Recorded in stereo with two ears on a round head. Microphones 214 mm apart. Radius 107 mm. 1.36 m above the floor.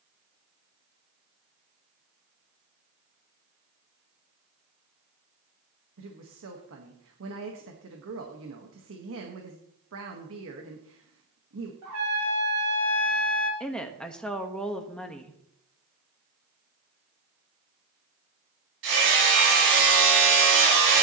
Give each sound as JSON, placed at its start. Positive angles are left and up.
{"t": 6.0, "sound": "a woman speaking", "side_deg": -55, "distance_m": 1.6}
{"t": 11.8, "sound": "a trumpet", "side_deg": -80, "distance_m": 3.0}
{"t": 13.6, "sound": "a woman speaking", "side_deg": 5, "distance_m": 1.3}
{"t": 18.8, "sound": "hammering", "side_deg": -55, "distance_m": 5.0}